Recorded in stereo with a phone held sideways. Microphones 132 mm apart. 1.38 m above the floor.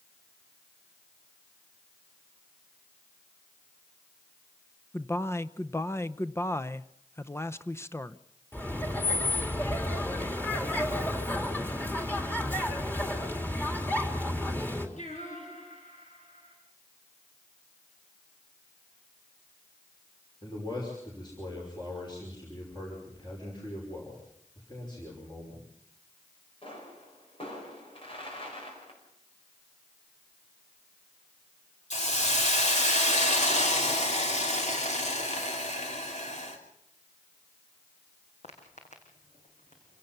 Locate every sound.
4.9 s a man speaking: 20° left (ahead or behind), 0.7 m
8.5 s laughter: 15° left (ahead or behind), 3.5 m
15.0 s singing: 65° left (ahead or behind), 5 m
20.4 s a man speaking: 35° left (ahead or behind), 5.5 m
26.6 s a pop: 45° left (ahead or behind), 5.5 m
31.9 s a hiss: 60° left (ahead or behind), 3 m
38.4 s footsteps: 55° left (ahead or behind), 3.5 m; by 40.0 s 75° left (ahead or behind), 5 m